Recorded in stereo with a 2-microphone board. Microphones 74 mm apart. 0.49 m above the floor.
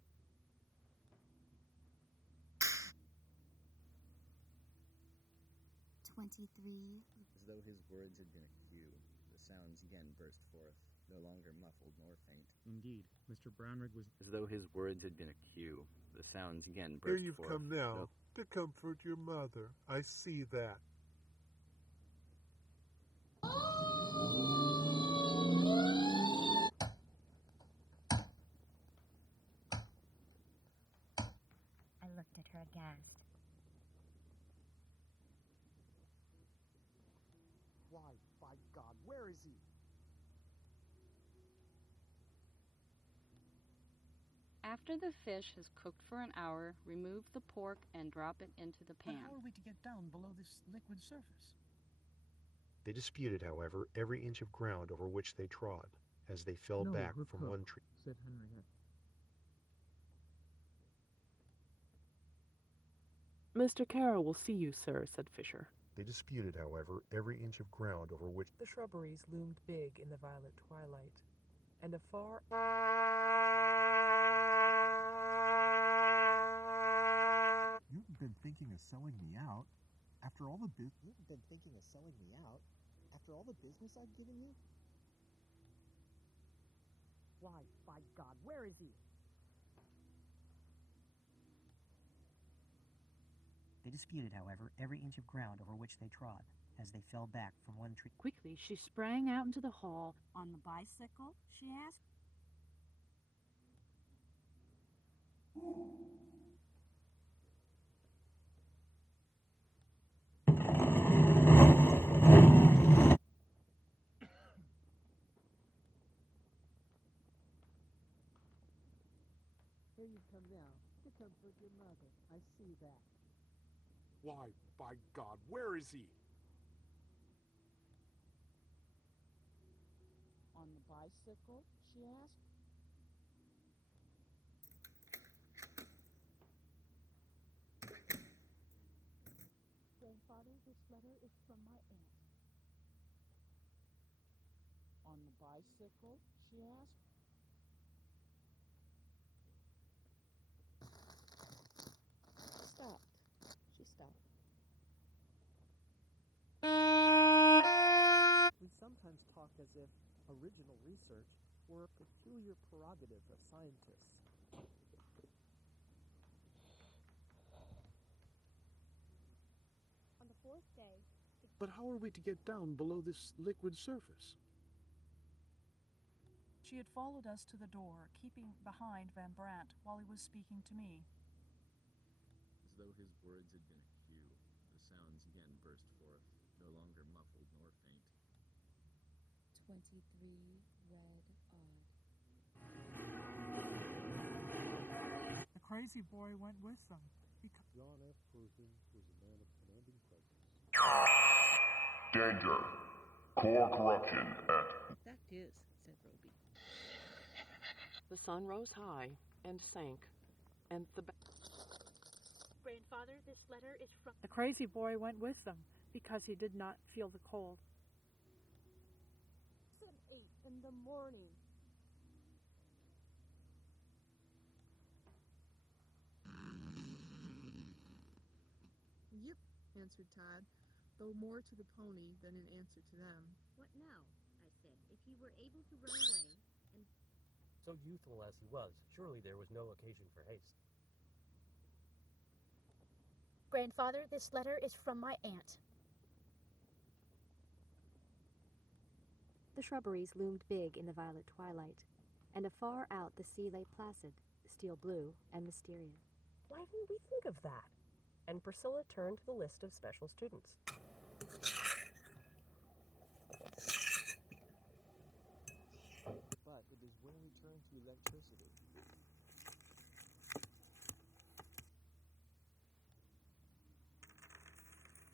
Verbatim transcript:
Twenty-three. As though his words had been a cue, the sounds again burst forth, no longer muffled nor faint. Indeed, Mister Brownrigg was... As though his words had been a cue, the sounds again burst forth. Here you've forth, come now, no... to comfort your mother. I see that. I looked at her aghast. Why, by God, where is he? After the fish has cooked for an hour, remove the pork and drop it into the pan. But how are we to get down below this liquid surface? They disputed, however, every inch of ground over which they trod, as they fell no, back from cooked, one tree. Said Henriette. Mister Carroll will see you, sir, said Fisher. They disputed, however, every inch of ground over which... The shrubberies loomed big in the violet twilight, and a far... You've been thinking of selling me out. After all the business... You've been thinking of selling me out? After all the business I've given you? Why, by God, where is he? They disputed, however, every inch of ground over which they trod, as they fell back from one tree. Quickly, she sprang out into the hall. On the bicycle? She asked. Here you come now, to comfort your mother. I see that. Why, by God, where is he? On the bicycle, she asked. Grandfather, this letter is from my aunt. On the bicycle, she asked. Stop. She stopped. We sometimes talk as if original research were a peculiar prerogative of scientists. On the fourth day... But how are we to get down below this liquid surface? She had followed us to the door, keeping behind Van Brandt while he was speaking to me. As though his words had been a cue, the sounds again burst forth, no longer muffled nor faint. Twenty-three red odd. The crazy boy went with them. Because John F. Pershing was a man of commanding presence. Danger! Core corruption at... That is, said Roby. The sun rose high and sank, and the... Grandfather, this letter is from... The crazy boy went with them because he did not feel the cold. It's at eight in the morning. Yep, answered Todd, though more to the pony than in answer to them. What now? I said. If he were able to run away and... So youthful as he was, surely there was no occasion for haste. Grandfather, this letter is from my aunt. The shrubberies loomed big in the violet twilight, and afar out the sea lay placid, steel blue, and mysterious. Why didn't we think of that? And Priscilla turned to the list of special students. But it is when we turn to electricity.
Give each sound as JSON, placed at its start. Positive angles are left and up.
{"t": 2.6, "sound": "a clap", "side_deg": -45}
{"t": 6.0, "sound": "a woman speaking", "side_deg": -55}
{"t": 7.3, "sound": "a man speaking", "side_deg": -55}
{"t": 12.7, "sound": "a man speaking", "side_deg": 5}
{"t": 14.2, "sound": "a man speaking", "side_deg": -25}
{"t": 17.1, "sound": "a man speaking", "side_deg": -45}
{"t": 23.4, "sound": "a siren", "side_deg": 70}
{"t": 26.8, "sound": "an alarm clock", "side_deg": 80}
{"t": 32.0, "sound": "a woman speaking", "side_deg": -25}
{"t": 37.9, "sound": "a man speaking", "side_deg": 60}
{"t": 44.6, "sound": "a woman speaking", "side_deg": -15}
{"t": 49.1, "sound": "a man speaking", "side_deg": 0}
{"t": 52.9, "sound": "a man speaking", "side_deg": 10}
{"t": 56.8, "sound": "a woman speaking", "side_deg": 80}
{"t": 63.5, "sound": "a woman speaking", "side_deg": -20}
{"t": 66.0, "sound": "a man speaking", "side_deg": -50}
{"t": 68.6, "sound": "a woman speaking", "side_deg": -45}
{"t": 72.5, "sound": "a trumpet", "side_deg": 45}
{"t": 77.9, "sound": "a man speaking", "side_deg": -45}
{"t": 81.0, "sound": "a man speaking", "side_deg": 70}
{"t": 87.4, "sound": "a man speaking", "side_deg": -25}
{"t": 93.8, "sound": "a man speaking", "side_deg": 40}
{"t": 98.2, "sound": "a woman speaking", "side_deg": -20}
{"t": 100.3, "sound": "a woman speaking", "side_deg": 35}
{"t": 105.5, "sound": "a shout", "side_deg": 35}
{"t": 110.5, "sound": "sawing", "side_deg": 35}
{"t": 114.2, "sound": "a cough", "side_deg": -10}
{"t": 120.0, "sound": "a man speaking", "side_deg": 65}
{"t": 124.2, "sound": "a man speaking", "side_deg": 0}
{"t": 130.5, "sound": "a woman speaking", "side_deg": 80}
{"t": 134.6, "sound": "keys jangling", "side_deg": -45}
{"t": 140.0, "sound": "a woman speaking", "side_deg": -65}
{"t": 145.0, "sound": "a woman speaking", "side_deg": -65}
{"t": 150.8, "sound": "crumpling", "side_deg": 70}
{"t": 152.6, "sound": "a woman speaking", "side_deg": 75}
{"t": 156.6, "sound": "a violin", "side_deg": 75}
{"t": 158.6, "sound": "a man speaking", "side_deg": -35}
{"t": 164.5, "sound": "breathing", "side_deg": 15}
{"t": 170.2, "sound": "a woman speaking", "side_deg": 35}
{"t": 171.6, "sound": "a man speaking", "side_deg": 0}
{"t": 176.6, "sound": "a woman speaking", "side_deg": -5}
{"t": 182.7, "sound": "a man speaking", "side_deg": -70}
{"t": 189.5, "sound": "a woman speaking", "side_deg": -85}
{"t": 192.6, "sound": "singing", "side_deg": 25}
{"t": 195.6, "sound": "a woman speaking", "side_deg": 45}
{"t": 197.7, "sound": "a man speaking", "side_deg": -80}
{"t": 200.7, "sound": "an alarm", "side_deg": 35}
{"t": 205.1, "sound": "a woman speaking", "side_deg": 0}
{"t": 206.6, "sound": "laughter", "side_deg": 10}
{"t": 208.1, "sound": "a woman speaking", "side_deg": 15}
{"t": 211.2, "sound": "keys jangling", "side_deg": -85}
{"t": 212.6, "sound": "a woman speaking", "side_deg": -20}
{"t": 214.2, "sound": "a woman speaking", "side_deg": -30}
{"t": 219.7, "sound": "a woman speaking", "side_deg": 45}
{"t": 226.2, "sound": "a zipper", "side_deg": -10}
{"t": 229.1, "sound": "a woman speaking", "side_deg": -75}
{"t": 233.6, "sound": "a woman speaking", "side_deg": 15}
{"t": 235.9, "sound": "a siren", "side_deg": 75}
{"t": 237.6, "sound": "a man speaking", "side_deg": -60}
{"t": 243.5, "sound": "a woman speaking", "side_deg": -60}
{"t": 249.6, "sound": "a woman speaking", "side_deg": -40}
{"t": 256.5, "sound": "a woman speaking", "side_deg": 40}
{"t": 260.7, "sound": "cutlery clinking", "side_deg": -5}
{"t": 266.4, "sound": "a man speaking", "side_deg": -60}
{"t": 268.1, "sound": "a clink", "side_deg": 45}
{"t": 274.0, "sound": "a dropped coin", "side_deg": -40}